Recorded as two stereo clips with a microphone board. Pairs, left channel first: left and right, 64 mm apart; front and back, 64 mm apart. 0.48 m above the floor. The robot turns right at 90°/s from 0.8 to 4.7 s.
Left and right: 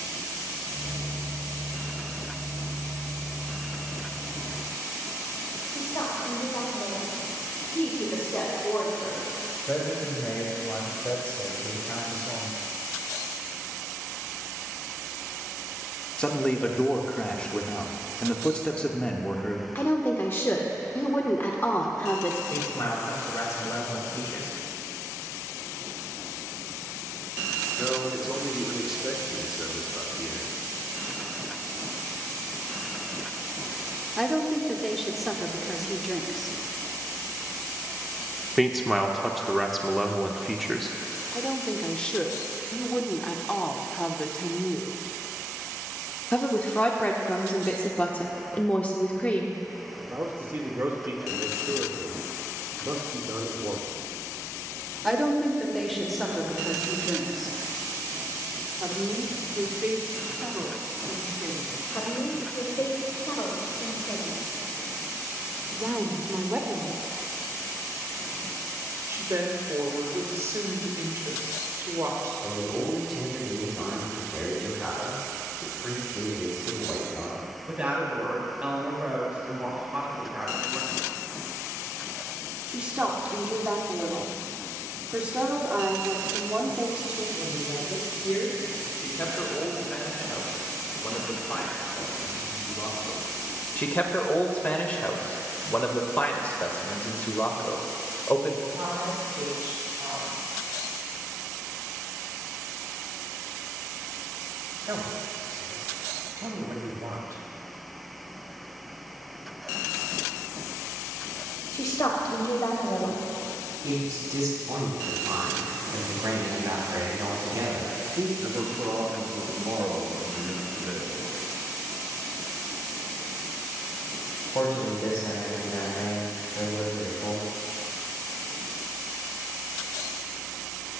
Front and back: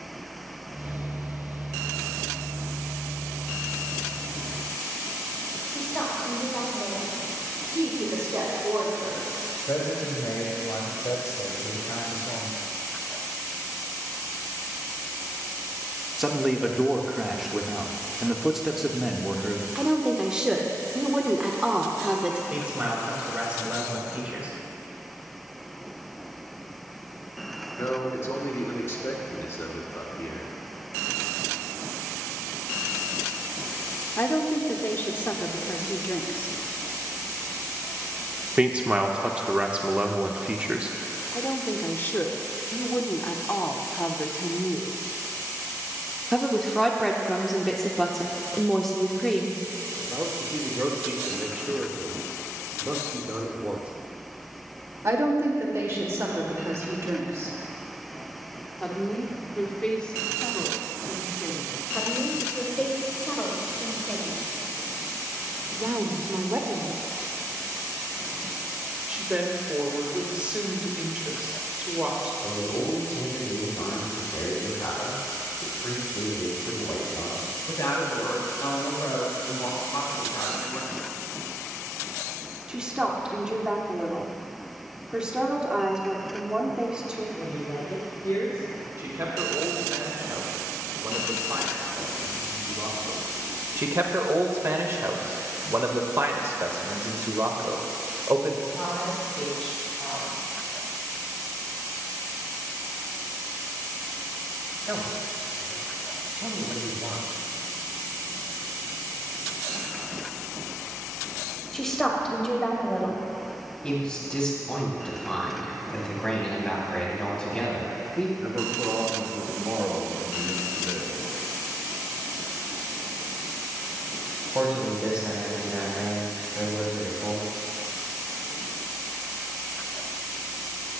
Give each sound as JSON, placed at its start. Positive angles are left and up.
{"t": 5.7, "sound": "a woman speaking", "azimuth_deg": 75, "distance_m": 3.5}
{"t": 7.7, "sound": "a woman speaking", "azimuth_deg": 145, "distance_m": 4.0}
{"t": 9.7, "sound": "a man speaking", "azimuth_deg": 25, "distance_m": 3.0}
{"t": 16.2, "sound": "a man speaking", "azimuth_deg": 105, "distance_m": 1.0}
{"t": 19.8, "sound": "a woman speaking", "azimuth_deg": 115, "distance_m": 0.9}
{"t": 22.5, "sound": "a man speaking", "azimuth_deg": 115, "distance_m": 3.0}
{"t": 27.8, "sound": "a man speaking", "azimuth_deg": -15, "distance_m": 1.6}
{"t": 34.2, "sound": "a woman speaking", "azimuth_deg": -5, "distance_m": 1.0}
{"t": 38.6, "sound": "a man speaking", "azimuth_deg": 180, "distance_m": 0.9}
{"t": 41.3, "sound": "a woman speaking", "azimuth_deg": 25, "distance_m": 0.8}
{"t": 46.3, "sound": "a woman speaking", "azimuth_deg": 85, "distance_m": 0.8}
{"t": 50.0, "sound": "a man speaking", "azimuth_deg": -120, "distance_m": 1.3}
{"t": 55.0, "sound": "a woman speaking", "azimuth_deg": 180, "distance_m": 1.6}
{"t": 58.8, "sound": "a woman speaking", "azimuth_deg": -65, "distance_m": 1.5}
{"t": 61.9, "sound": "a woman speaking", "azimuth_deg": 70, "distance_m": 1.9}
{"t": 65.8, "sound": "a woman speaking", "azimuth_deg": -150, "distance_m": 1.3}
{"t": 69.1, "sound": "a woman speaking", "azimuth_deg": -115, "distance_m": 2.0}
{"t": 72.4, "sound": "a man speaking", "azimuth_deg": 5, "distance_m": 1.9}
{"t": 77.7, "sound": "a woman speaking", "azimuth_deg": -25, "distance_m": 3.5}
{"t": 82.7, "sound": "a woman speaking", "azimuth_deg": -125, "distance_m": 1.3}
{"t": 87.3, "sound": "a woman speaking", "azimuth_deg": 35, "distance_m": 2.5}
{"t": 89.0, "sound": "a man speaking", "azimuth_deg": 150, "distance_m": 2.0}
{"t": 93.8, "sound": "a man speaking", "azimuth_deg": 145, "distance_m": 1.4}
{"t": 98.7, "sound": "a woman speaking", "azimuth_deg": -80, "distance_m": 3.0}
{"t": 104.8, "sound": "a man speaking", "azimuth_deg": -110, "distance_m": 2.5}
{"t": 111.7, "sound": "a woman speaking", "azimuth_deg": 85, "distance_m": 1.8}
{"t": 113.8, "sound": "a man speaking", "azimuth_deg": -75, "distance_m": 2.5}
{"t": 118.4, "sound": "a man speaking", "azimuth_deg": -125, "distance_m": 2.0}
{"t": 124.5, "sound": "a man speaking", "azimuth_deg": 110, "distance_m": 2.5}